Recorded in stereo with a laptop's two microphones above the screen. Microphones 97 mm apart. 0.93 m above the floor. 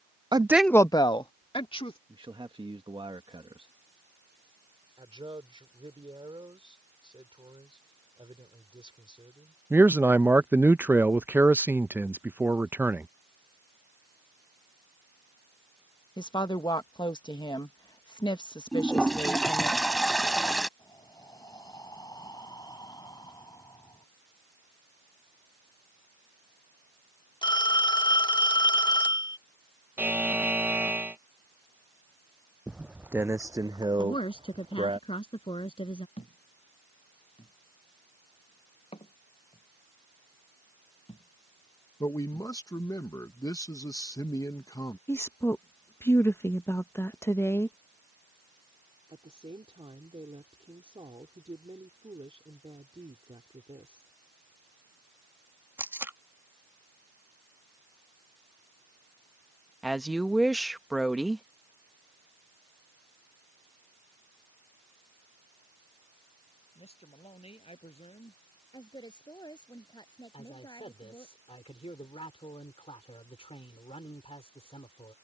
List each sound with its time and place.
0.3 s a woman speaking: 50° right (ahead or behind); by 2.0 s 70° left (ahead or behind)
2.1 s a man speaking: 60° right (ahead or behind)
5.0 s a man speaking: 60° right (ahead or behind)
9.7 s a man speaking: 20° right (ahead or behind)
16.2 s a woman speaking: 50° left (ahead or behind)
18.7 s a toilet flushing: 5° left (ahead or behind)
20.8 s breathing: 45° left (ahead or behind)
27.4 s a phone ringing: 50° left (ahead or behind)
30.0 s a buzzer: 15° right (ahead or behind)
32.7 s footsteps: 5° right (ahead or behind); by 35.0 s 65° right (ahead or behind)
34.0 s a woman speaking: 65° left (ahead or behind)
36.2 s a thud: 85° left
42.0 s a man speaking: 40° left (ahead or behind)
45.1 s a woman speaking: 25° left (ahead or behind)
49.1 s a woman speaking: 75° right (ahead or behind)
55.8 s tape being pulled: 25° right (ahead or behind)
59.8 s a woman speaking: centre (ahead or behind)
66.8 s a man speaking: 80° left
68.7 s a woman speaking: 45° left (ahead or behind)
70.3 s a man speaking: 75° left (ahead or behind)